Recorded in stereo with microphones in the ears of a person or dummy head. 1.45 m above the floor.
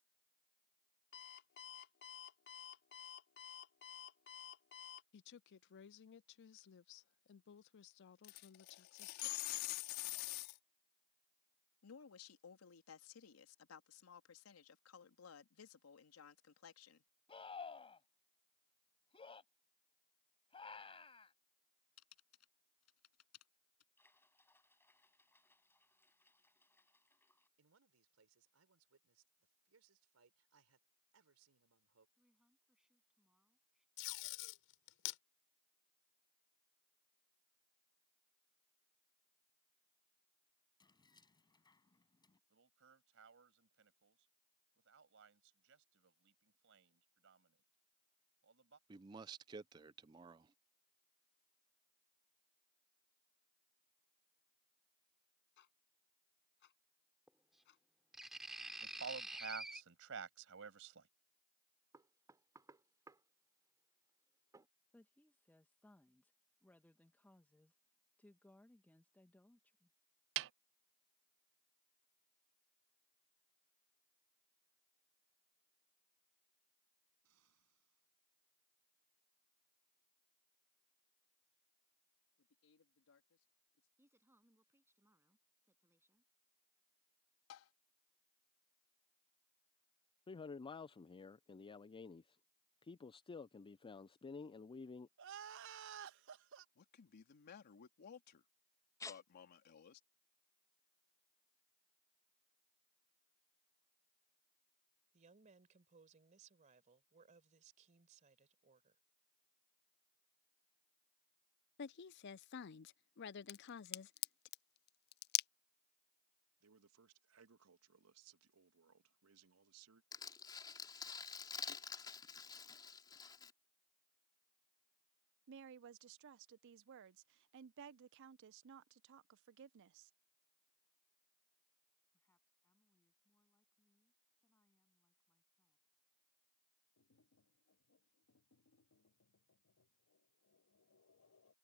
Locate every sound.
1.1 s an alarm clock: 60° left (ahead or behind)
5.1 s a woman speaking: 60° left (ahead or behind)
8.2 s a dropped coin: 55° left (ahead or behind)
11.8 s a woman speaking: 85° left
17.3 s a scream: 25° left (ahead or behind)
22.0 s typing on a keyboard: 85° left
24.0 s a splash: 10° left (ahead or behind)
27.6 s a man speaking: 85° right
32.2 s a woman speaking: 5° right (ahead or behind)
34.0 s tape being pulled: 70° left (ahead or behind)
40.8 s keys jangling: 25° left (ahead or behind)
42.5 s a man speaking: 70° right (ahead or behind)
48.9 s a man speaking: 25° right (ahead or behind)
55.6 s ticking: 65° left (ahead or behind)
57.3 s writing: 5° right (ahead or behind)
58.8 s a man speaking: 70° right (ahead or behind)
61.9 s knocking: 25° right (ahead or behind)
64.9 s a woman speaking: 10° left (ahead or behind)
70.4 s a snare drum: 65° right (ahead or behind)
77.2 s an explosion: 80° right
82.4 s a man speaking: 80° left
84.0 s a woman speaking: 15° right (ahead or behind)
87.5 s tapping: 80° left
90.3 s a man speaking: 25° left (ahead or behind)
95.2 s crying: 75° right (ahead or behind)
96.8 s a man speaking: 55° left (ahead or behind)
99.0 s tearing paper: 15° left (ahead or behind)
105.1 s a woman speaking: 40° right (ahead or behind)
111.8 s a woman speaking: 55° left (ahead or behind)
113.5 s a crack: 50° left (ahead or behind)
116.6 s a man speaking: 85° right
120.1 s crushing: 20° left (ahead or behind)
125.5 s a woman speaking: 70° right (ahead or behind)
132.1 s a woman speaking: 15° left (ahead or behind)
137.0 s tapping: 75° left (ahead or behind)